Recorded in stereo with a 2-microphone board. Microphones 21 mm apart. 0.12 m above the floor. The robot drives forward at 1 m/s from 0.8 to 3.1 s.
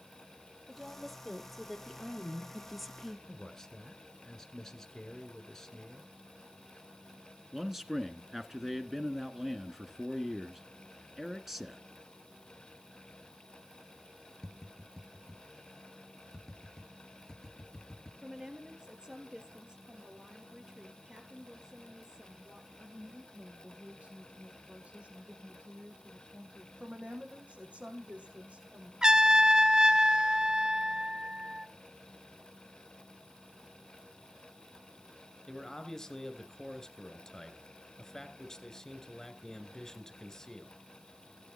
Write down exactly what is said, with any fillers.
A dam was built so that the island could disappear. What's that? Asked Missus Carey with a sneer. One spring, after they had been in that land for four years, Eric said, From an eminence at some distance from the line of retreat, Captain Wilson and his son walked From an eminence at some distance from They were obviously of the chorus girl type, a fact which they seemed to lack the ambition to conceal.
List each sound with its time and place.
0.7 s a woman speaking: centre (ahead or behind), 3 m
3.3 s a man speaking: 10° left (ahead or behind), 1.5 m
7.5 s a man speaking: 15° right (ahead or behind), 1.6 m
14.4 s tapping: 30° left (ahead or behind), 1.7 m
18.2 s a woman speaking: 40° right (ahead or behind), 3 m
22.8 s a woman speaking: 70° right (ahead or behind), 6.5 m
26.8 s a woman speaking: 75° right (ahead or behind), 5 m
29.0 s a trumpet: 35° right (ahead or behind), 0.5 m
35.5 s a man speaking: 20° left (ahead or behind), 1.7 m